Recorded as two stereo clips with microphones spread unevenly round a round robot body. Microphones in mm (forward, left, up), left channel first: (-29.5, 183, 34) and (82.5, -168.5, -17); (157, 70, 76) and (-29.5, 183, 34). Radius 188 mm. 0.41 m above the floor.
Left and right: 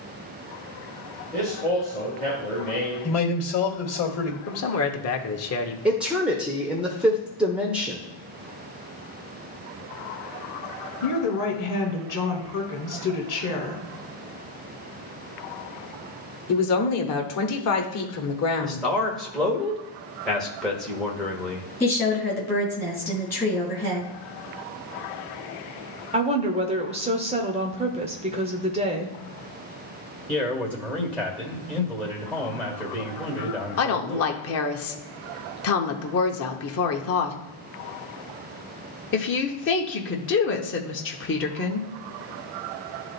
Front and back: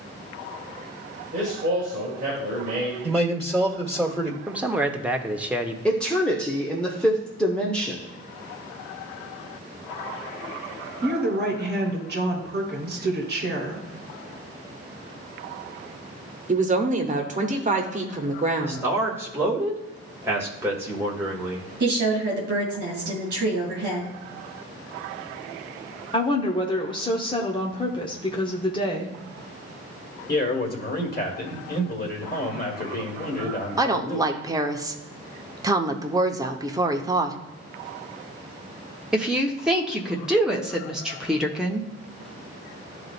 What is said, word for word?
This also Kepler made. He might himself have suffered. A... From somewhere at the back of the shed. He... Eternity in the fifth dimension. Near the right hand of John Perkins stood a chair. He was only about twenty-five feet from the ground. The star exploded? Asked Betsy wonderingly. He showed her the bird's nest in the tree overhead. I wonder whether it was so settled on purpose because of the day. Here was a Marine captain, invalided home after being wounded on... I don't like Paris. Tom let the words out before he thought. If you think you could do it, said Mister Peterkin.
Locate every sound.
1.3 s a man speaking: 160° right, 2.5 m
3.0 s a man speaking: 65° left, 1.7 m
4.5 s a man speaking: 90° left, 0.9 m
5.8 s a woman speaking: 135° right, 0.8 m
11.0 s a woman speaking: 155° left, 1.7 m
16.5 s a woman speaking: 145° left, 1.1 m
18.6 s a man speaking: 155° right, 1.4 m
21.8 s a woman speaking: 165° right, 3 m
26.1 s a woman speaking: 95° right, 0.8 m
30.3 s a man speaking: 5° left, 1.8 m
33.8 s a woman speaking: 125° left, 0.8 m
39.1 s a woman speaking: 95° left, 0.9 m